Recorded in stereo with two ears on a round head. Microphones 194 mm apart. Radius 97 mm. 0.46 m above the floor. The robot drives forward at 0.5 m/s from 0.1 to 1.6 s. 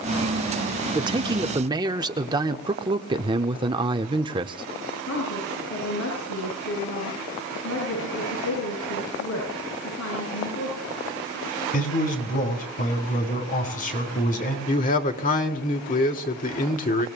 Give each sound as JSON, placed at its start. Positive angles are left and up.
{"t": 0.9, "sound": "a man speaking", "side_deg": -20, "distance_m": 0.8}
{"t": 2.7, "sound": "a man speaking", "side_deg": -20, "distance_m": 0.8}
{"t": 5.1, "sound": "a woman speaking", "side_deg": 85, "distance_m": 10.0}
{"t": 11.7, "sound": "a man speaking", "side_deg": 40, "distance_m": 4.5}
{"t": 14.7, "sound": "a man speaking", "side_deg": 40, "distance_m": 1.7}